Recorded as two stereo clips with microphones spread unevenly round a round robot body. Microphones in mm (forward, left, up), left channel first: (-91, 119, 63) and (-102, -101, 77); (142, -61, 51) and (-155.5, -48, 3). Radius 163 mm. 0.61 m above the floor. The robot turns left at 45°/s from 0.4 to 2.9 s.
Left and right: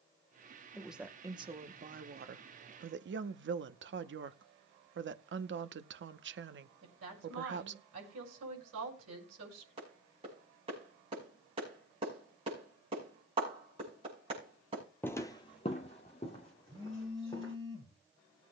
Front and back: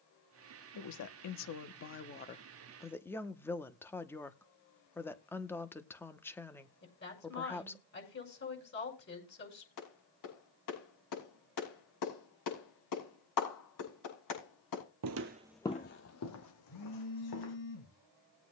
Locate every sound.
0.8 s a woman speaking: 5° left, 0.8 m; by 7.8 s 90° right, 0.8 m
6.8 s a woman speaking: 55° right, 5.5 m
9.8 s a clap: 20° right, 6 m
15.0 s footsteps: 170° left, 0.7 m; by 17.5 s 10° left, 2.5 m
16.7 s a phone buzzing: 20° right, 3.5 m